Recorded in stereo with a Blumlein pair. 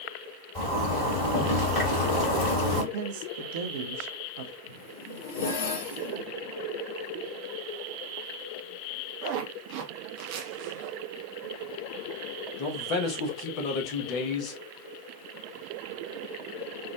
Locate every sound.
0.6 s a zipper: 30° left, 2 m
2.9 s a man speaking: 50° right, 0.6 m
4.7 s a zipper: 70° left, 2 m
9.2 s a zipper: 45° right, 0.6 m
12.6 s a man speaking: 40° left, 0.9 m